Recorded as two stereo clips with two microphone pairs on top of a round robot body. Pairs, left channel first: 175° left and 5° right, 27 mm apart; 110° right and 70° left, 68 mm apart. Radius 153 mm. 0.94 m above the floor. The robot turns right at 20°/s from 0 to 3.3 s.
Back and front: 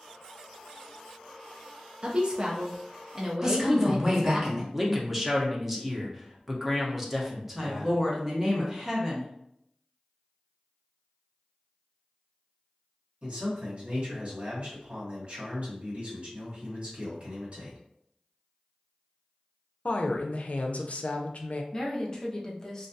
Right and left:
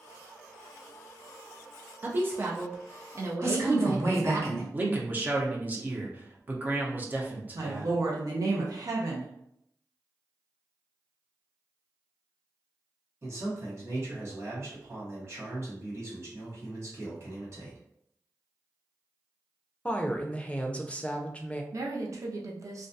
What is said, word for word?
Puppy scrabbled, and away This he comes from went way back in the... Lincoln was shouting in his ear, but Graham was deafened to My that. lord, in the name of heaven. In some things, nature has lavished upon them charms and beauties which no human skill can imitate. Fire in the hands of savage man. Mary attributed this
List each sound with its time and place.
2.0 s a woman speaking: 20° left, 0.5 m; by 4.4 s 45° left, 0.5 m
3.4 s a woman speaking: 50° left, 1.2 m
4.7 s a man speaking: 45° left, 0.8 m
7.5 s a woman speaking: 60° left, 0.7 m
13.2 s a man speaking: 30° left, 1.4 m
19.9 s a woman speaking: 175° right, 0.5 m
21.7 s a woman speaking: 105° left, 0.6 m